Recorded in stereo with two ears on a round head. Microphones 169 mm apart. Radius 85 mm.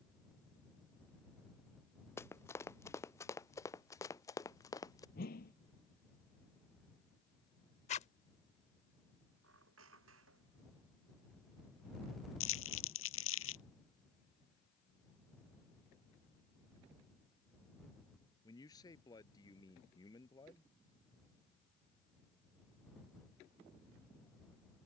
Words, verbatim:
When you say blood, do you mean human blood?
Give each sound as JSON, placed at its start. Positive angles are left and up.
{"t": 2.2, "sound": "running footsteps", "side_deg": 15}
{"t": 5.2, "sound": "a whoosh", "side_deg": 50}
{"t": 7.9, "sound": "a zipper", "side_deg": 35}
{"t": 9.4, "sound": "a squeak", "side_deg": -80}
{"t": 12.4, "sound": "crumpling", "side_deg": 80}
{"t": 18.4, "sound": "a man speaking", "side_deg": 20}